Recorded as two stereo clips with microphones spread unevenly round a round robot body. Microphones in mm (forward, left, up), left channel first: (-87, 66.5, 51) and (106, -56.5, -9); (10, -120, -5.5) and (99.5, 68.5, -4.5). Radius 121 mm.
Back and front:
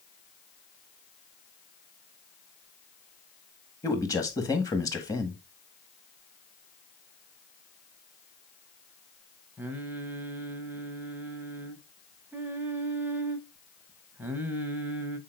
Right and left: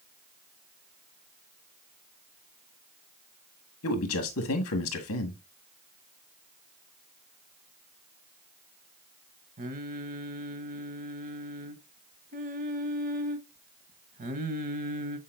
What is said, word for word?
It would be just the thing for Mister Finn. Hmm. Hmm. Hmm.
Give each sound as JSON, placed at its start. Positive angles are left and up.
{"t": 3.8, "sound": "a man speaking", "azimuth_deg": -130, "distance_m": 1.6}
{"t": 9.6, "sound": "singing", "azimuth_deg": 65, "distance_m": 0.8}